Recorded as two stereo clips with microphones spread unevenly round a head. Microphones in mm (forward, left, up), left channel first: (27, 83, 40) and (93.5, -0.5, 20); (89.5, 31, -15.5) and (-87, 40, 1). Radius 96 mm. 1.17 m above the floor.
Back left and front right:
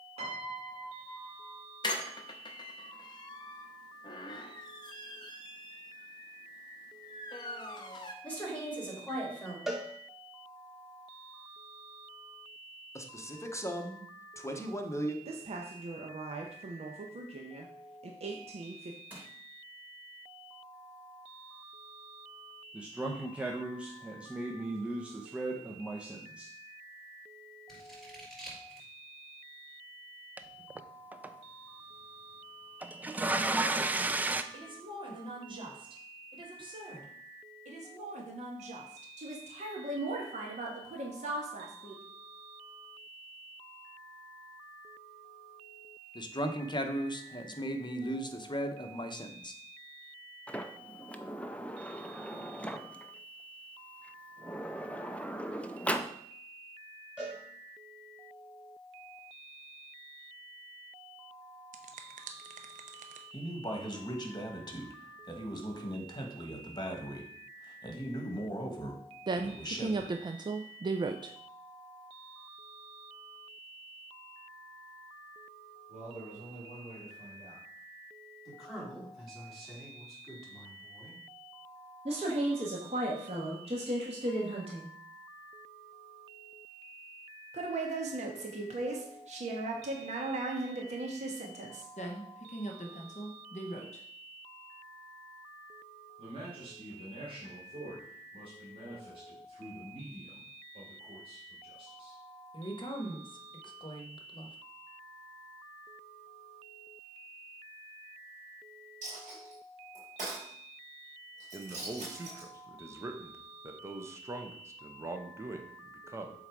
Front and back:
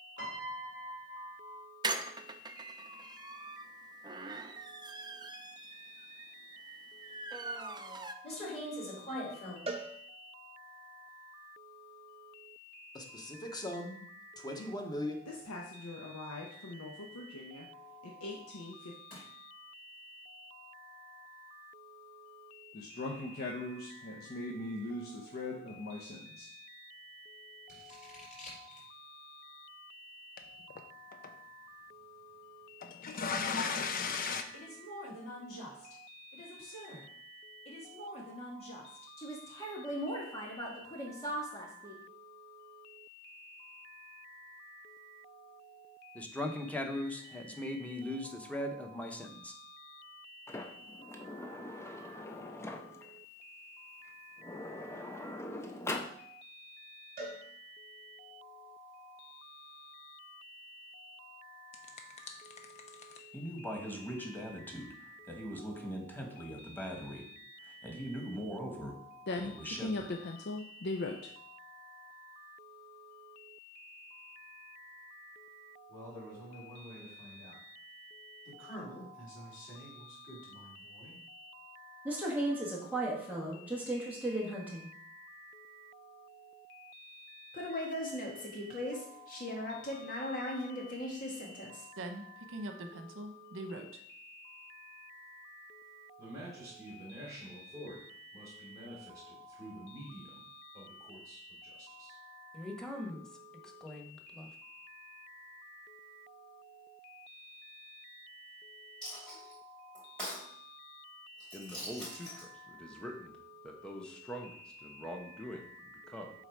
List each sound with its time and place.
0.2 s a piano: 35° right, 2.5 m
1.8 s a squeak: 125° left, 0.5 m
8.2 s a woman speaking: 50° left, 3.5 m
9.7 s a cowbell: 125° right, 0.6 m
12.9 s a man speaking: 60° left, 1.2 m
15.2 s a woman speaking: 25° right, 0.8 m
19.1 s crushing: 25° left, 4 m
22.7 s a man speaking: 25° left, 1.0 m
27.7 s scissors: 40° left, 3.5 m
30.4 s a toilet flushing: 15° left, 0.6 m
34.5 s a woman speaking: 10° right, 3 m
37.6 s a woman speaking: 65° right, 1.5 m
39.2 s a woman speaking: 80° right, 1.6 m
46.1 s a man speaking: 80° left, 0.9 m
50.5 s a sliding door: 40° left, 0.6 m
57.2 s a cowbell: 140° right, 3 m
61.7 s a finger snap: 60° right, 0.6 m
63.3 s a man speaking: 75° left, 1.7 m
69.3 s a woman speaking: 15° right, 0.5 m
75.9 s a man speaking: 80° right, 3.5 m
78.5 s a man speaking: 35° left, 4 m
82.0 s a woman speaking: 100° right, 1.4 m
87.5 s a woman speaking: 55° right, 1.7 m
92.0 s a woman speaking: 165° left, 0.9 m
96.2 s a man speaking: 110° right, 3 m
102.5 s a woman speaking: 85° left, 1.2 m
109.0 s a dropped coin: 90° right, 3 m
111.5 s a man speaking: 80° right, 0.8 m